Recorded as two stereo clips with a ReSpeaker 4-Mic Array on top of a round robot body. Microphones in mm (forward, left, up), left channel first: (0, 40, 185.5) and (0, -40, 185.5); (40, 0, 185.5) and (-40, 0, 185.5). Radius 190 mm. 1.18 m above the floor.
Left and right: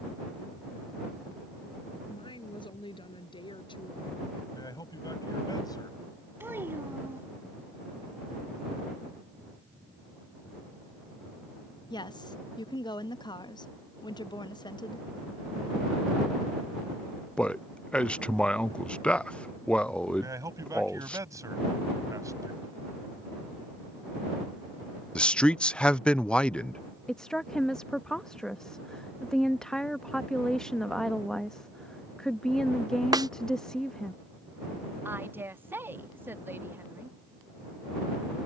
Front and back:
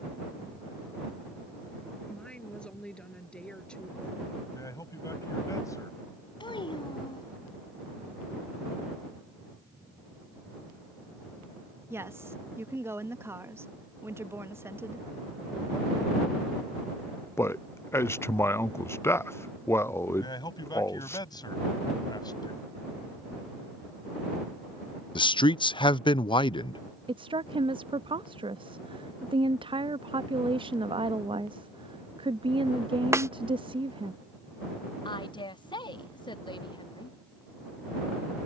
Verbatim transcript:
Mine was only done a day or two ago. May I help you back to your bed, sir? Oh, no. Yes, you can go in the cars, Winterborn assented. But as to my uncle's death, well, it May I help you back to your bed, sir? Asked him. The streets have been widened. It struck him as preposterous that the entire population of Edelweiss could be in the game to deceive him. I dare say, said Lady Henry.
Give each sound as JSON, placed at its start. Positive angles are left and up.
{"t": 2.1, "sound": "a woman speaking", "azimuth_deg": 80}
{"t": 4.5, "sound": "a man speaking", "azimuth_deg": 50}
{"t": 6.4, "sound": "a child speaking", "azimuth_deg": -25}
{"t": 11.9, "sound": "a woman speaking", "azimuth_deg": 120}
{"t": 17.4, "sound": "a man speaking", "azimuth_deg": 25}
{"t": 20.2, "sound": "a man speaking", "azimuth_deg": -40}
{"t": 25.1, "sound": "a man speaking", "azimuth_deg": 15}
{"t": 27.1, "sound": "a woman speaking", "azimuth_deg": 175}
{"t": 33.1, "sound": "a snare drum", "azimuth_deg": -125}
{"t": 35.0, "sound": "a woman speaking", "azimuth_deg": -25}